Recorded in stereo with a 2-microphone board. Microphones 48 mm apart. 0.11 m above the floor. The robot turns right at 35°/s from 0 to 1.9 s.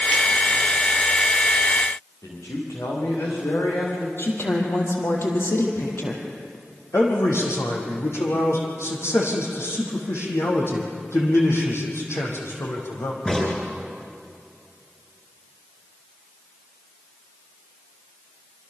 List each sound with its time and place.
2.2 s a man speaking: 80° left, 7.5 m
4.2 s a woman speaking: 55° left (ahead or behind), 4 m
6.9 s a man speaking: 65° left (ahead or behind), 5 m
13.2 s a crack: 20° left (ahead or behind), 10 m